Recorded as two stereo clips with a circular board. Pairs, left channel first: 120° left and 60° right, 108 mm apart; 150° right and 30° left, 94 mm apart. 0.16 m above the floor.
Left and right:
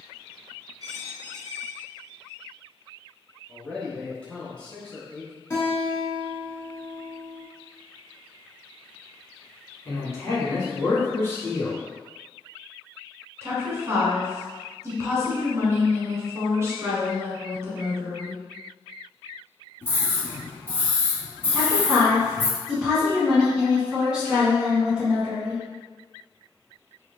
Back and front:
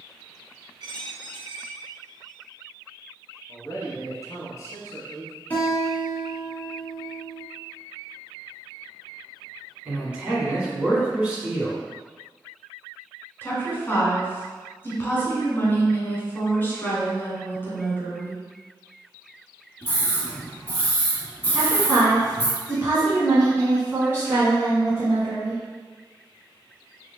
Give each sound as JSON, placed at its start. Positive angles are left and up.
{"t": 0.8, "sound": "a dropped coin", "azimuth_deg": -10, "distance_m": 1.6}
{"t": 3.5, "sound": "a man speaking", "azimuth_deg": -165, "distance_m": 1.3}
{"t": 5.5, "sound": "a guitar", "azimuth_deg": 155, "distance_m": 1.7}
{"t": 9.8, "sound": "a man speaking", "azimuth_deg": 90, "distance_m": 1.7}
{"t": 13.4, "sound": "a woman speaking", "azimuth_deg": -100, "distance_m": 1.3}
{"t": 19.8, "sound": "a scream", "azimuth_deg": 165, "distance_m": 1.6}
{"t": 21.5, "sound": "a woman speaking", "azimuth_deg": 10, "distance_m": 1.5}